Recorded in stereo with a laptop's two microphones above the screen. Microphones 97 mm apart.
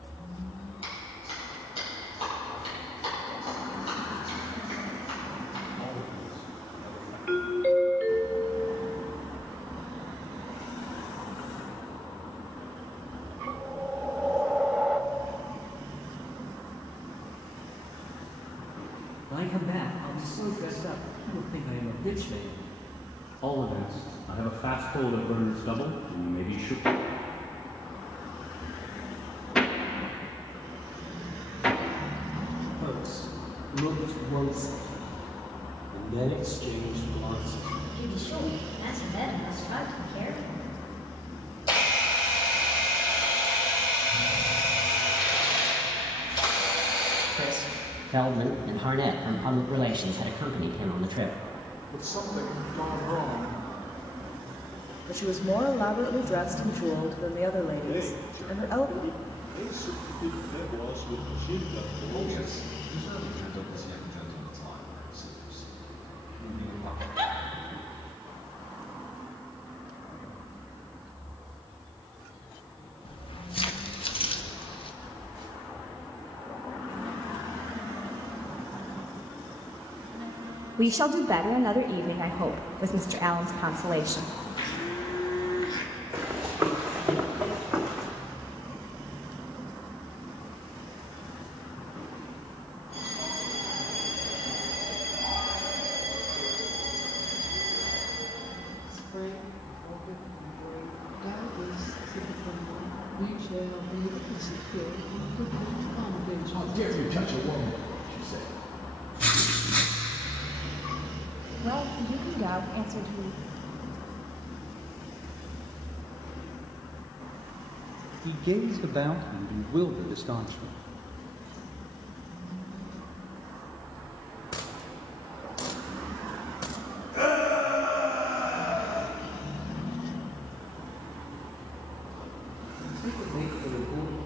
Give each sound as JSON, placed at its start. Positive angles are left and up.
{"t": 0.8, "sound": "a clap", "side_deg": 65, "distance_m": 5.5}
{"t": 5.8, "sound": "a man speaking", "side_deg": 75, "distance_m": 5.0}
{"t": 7.3, "sound": "a doorbell", "side_deg": 15, "distance_m": 2.0}
{"t": 13.5, "sound": "a whoosh", "side_deg": -10, "distance_m": 0.7}
{"t": 19.3, "sound": "a man speaking", "side_deg": 30, "distance_m": 1.7}
{"t": 23.4, "sound": "a man speaking", "side_deg": 55, "distance_m": 1.2}
{"t": 26.9, "sound": "hammering", "side_deg": 10, "distance_m": 1.0}
{"t": 32.8, "sound": "a man speaking", "side_deg": 55, "distance_m": 2.5}
{"t": 38.0, "sound": "a woman speaking", "side_deg": 80, "distance_m": 4.0}
{"t": 41.7, "sound": "a camera shutter", "side_deg": 50, "distance_m": 5.0}
{"t": 47.4, "sound": "a man speaking", "side_deg": -50, "distance_m": 1.2}
{"t": 51.9, "sound": "a woman speaking", "side_deg": 25, "distance_m": 1.7}
{"t": 55.1, "sound": "a woman speaking", "side_deg": 25, "distance_m": 1.3}
{"t": 57.9, "sound": "a man speaking", "side_deg": 25, "distance_m": 1.8}
{"t": 62.1, "sound": "a man speaking", "side_deg": 65, "distance_m": 4.5}
{"t": 67.0, "sound": "a giggle", "side_deg": -35, "distance_m": 1.5}
{"t": 73.0, "sound": "keys jangling", "side_deg": 60, "distance_m": 0.7}
{"t": 75.0, "sound": "a phone buzzing", "side_deg": -40, "distance_m": 1.0}
{"t": 80.8, "sound": "a woman speaking", "side_deg": -30, "distance_m": 0.6}
{"t": 84.6, "sound": "a blender", "side_deg": 45, "distance_m": 1.4}
{"t": 86.1, "sound": "running footsteps", "side_deg": -25, "distance_m": 2.5}
{"t": 92.9, "sound": "a bell", "side_deg": 75, "distance_m": 6.5}
{"t": 98.8, "sound": "a woman speaking", "side_deg": 80, "distance_m": 3.5}
{"t": 101.2, "sound": "a woman speaking", "side_deg": 40, "distance_m": 0.9}
{"t": 106.5, "sound": "a man speaking", "side_deg": 25, "distance_m": 1.1}
{"t": 109.2, "sound": "writing", "side_deg": 15, "distance_m": 1.1}
{"t": 111.6, "sound": "a woman speaking", "side_deg": -35, "distance_m": 1.0}
{"t": 118.2, "sound": "a man speaking", "side_deg": -45, "distance_m": 0.7}
{"t": 124.5, "sound": "a dropped coin", "side_deg": 45, "distance_m": 0.8}
{"t": 127.1, "sound": "a shout", "side_deg": 85, "distance_m": 6.0}
{"t": 132.8, "sound": "a man speaking", "side_deg": 25, "distance_m": 1.6}